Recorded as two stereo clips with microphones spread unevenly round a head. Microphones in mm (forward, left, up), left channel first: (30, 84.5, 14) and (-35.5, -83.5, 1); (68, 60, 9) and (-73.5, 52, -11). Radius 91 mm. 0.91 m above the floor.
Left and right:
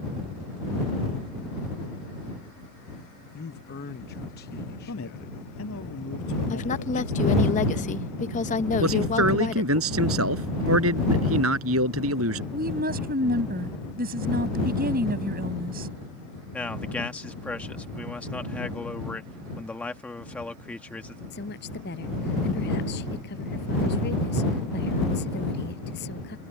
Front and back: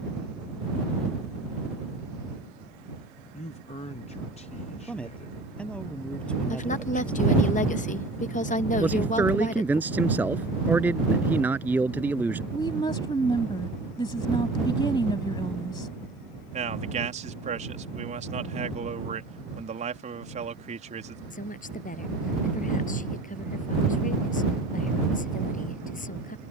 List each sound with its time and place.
3.3 s a man speaking: 45° left
4.9 s a man speaking: 85° left
6.5 s a woman speaking: 25° left
8.8 s a man speaking: 95° right
12.5 s a woman speaking: 65° right
16.5 s a man speaking: 155° left
21.3 s a woman speaking: 35° left